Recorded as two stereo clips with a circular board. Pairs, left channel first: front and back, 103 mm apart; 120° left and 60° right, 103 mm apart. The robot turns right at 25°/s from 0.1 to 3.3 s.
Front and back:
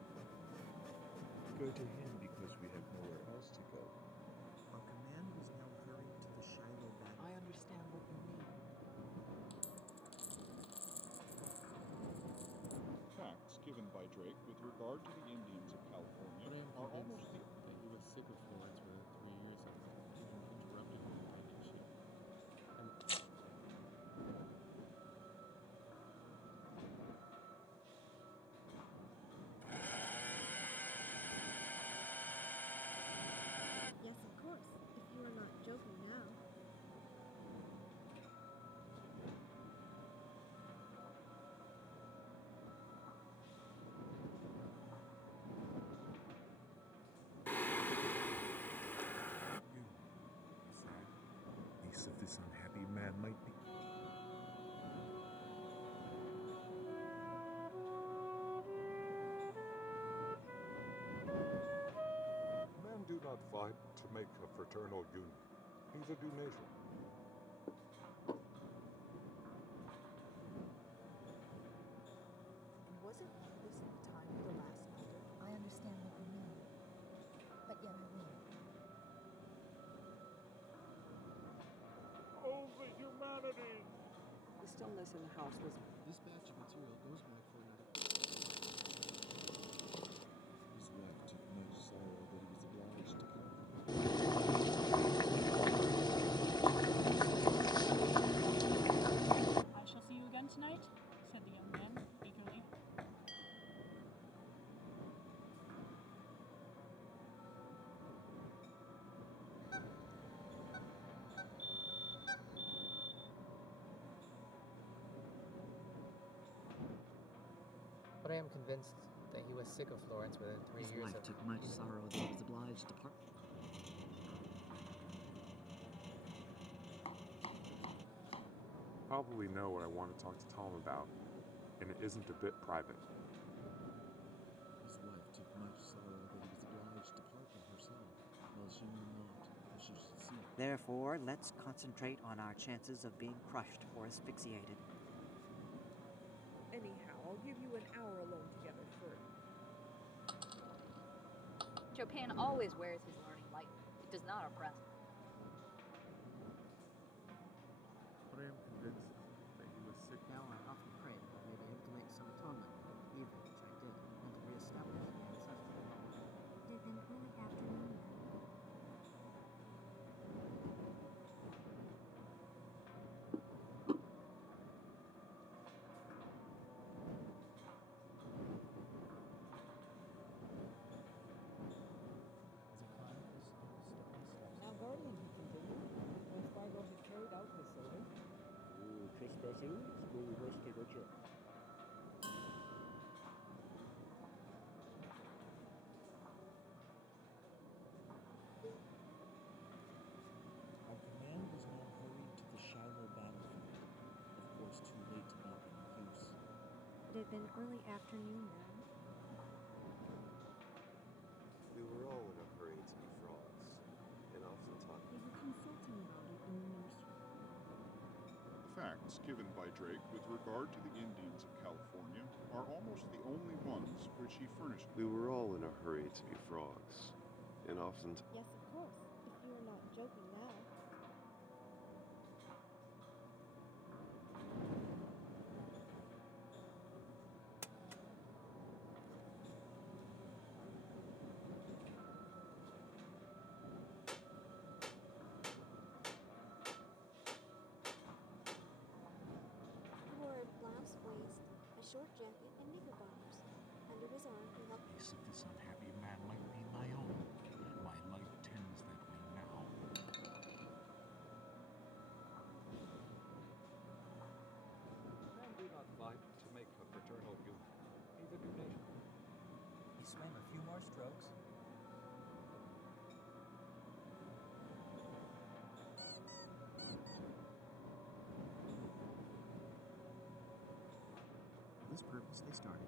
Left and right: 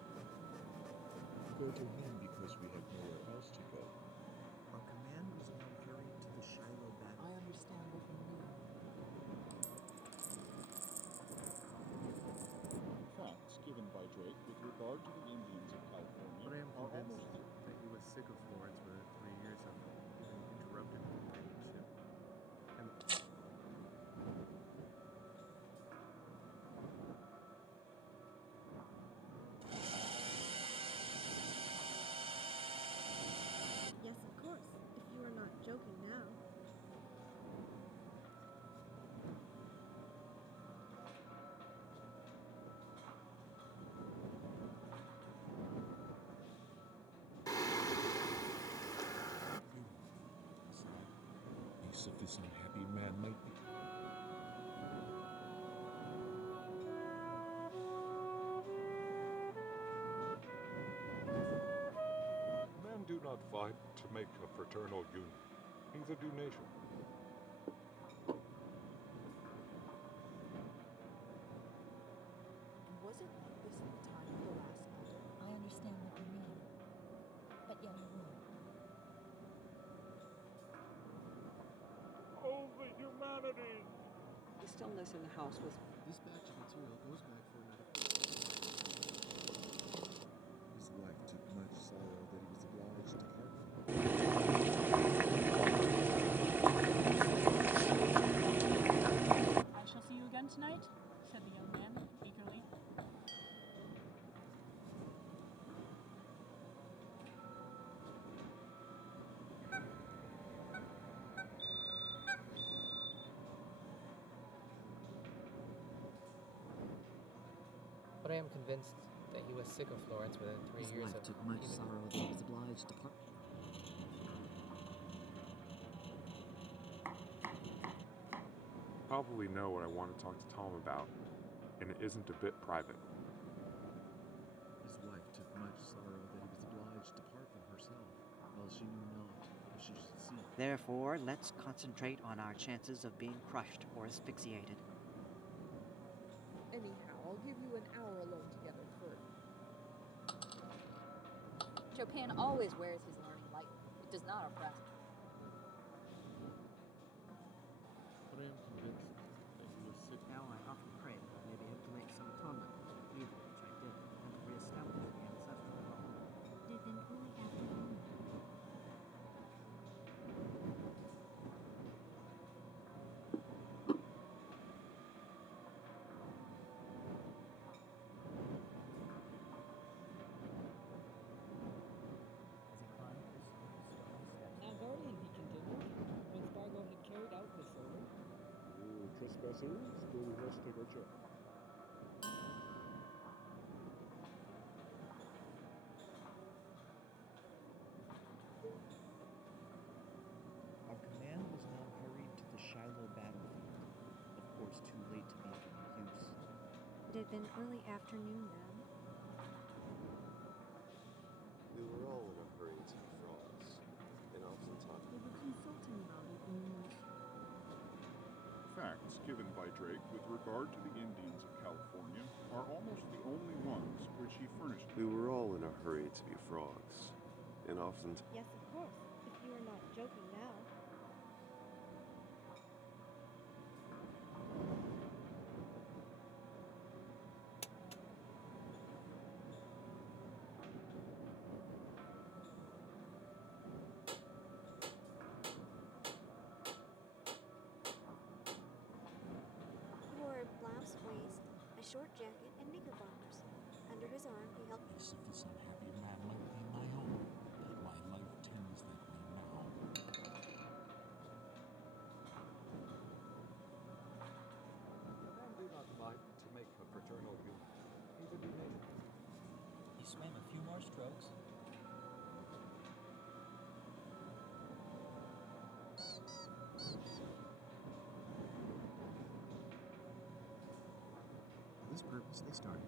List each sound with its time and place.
1.5 s a man speaking: 95° right; by 4.0 s 50° right
4.7 s a man speaking: 120° right
7.2 s a woman speaking: 75° right
9.5 s a dropped coin: straight ahead
13.1 s a man speaking: 100° right
16.4 s a man speaking: straight ahead
23.0 s tearing paper: 25° right
29.6 s a blender: 70° right
34.0 s a woman speaking: 30° right
47.5 s singing: 70° left
49.7 s a man speaking: 65° right
51.8 s a man speaking: 65° right
53.6 s a flute: 15° left
56.9 s a flute: 150° left
62.8 s a man speaking: 45° left
67.7 s dishes clattering: 35° right
72.9 s a woman speaking: 45° right
75.4 s a woman speaking: 130° left
82.0 s a shout: 120° right
84.6 s a woman speaking: 135° right
86.0 s a man speaking: 155° left
88.0 s frying: 25° right
90.7 s a man speaking: 5° right
93.9 s boiling: 5° left
99.7 s a woman speaking: 20° right
101.7 s knocking: 85° left
103.3 s a bell: 100° right
109.6 s a bird: 50° left
111.6 s a fire alarm: 45° left
118.2 s a man speaking: 40° right
120.8 s a man speaking: 80° left
122.1 s a rattle: 95° left
127.0 s chopping: 10° left
129.1 s a man speaking: 175° left
134.8 s a man speaking: 160° right
140.6 s a man speaking: 5° left
146.7 s a woman speaking: 110° right
150.3 s a dropped coin: 150° left
151.9 s a woman speaking: 75° right
158.3 s a man speaking: 120° left
160.3 s a man speaking: 55° left
166.6 s a woman speaking: 60° right
173.3 s dishes clattering: 150° left
182.7 s a man speaking: 170° right
184.6 s a man speaking: 60° right
188.7 s a man speaking: 65° left
192.2 s a bell: 155° left
198.6 s a cowbell: 55° left
200.9 s a man speaking: 20° left
207.1 s a woman speaking: 140° right
211.7 s a man speaking: 55° right
215.1 s a woman speaking: 15° right
218.6 s a man speaking: 105° left
225.0 s a man speaking: 45° right
228.3 s a woman speaking: 40° left
237.6 s crumpling: 115° left
244.1 s a gunshot: 80° right
250.1 s a woman speaking: 150° right
254.9 s a man speaking: 80° right
259.9 s dishes clattering: 30° right
265.3 s a man speaking: 75° left
270.0 s a man speaking: 55° right
276.0 s a squeak: 70° left
281.8 s a man speaking: 120° right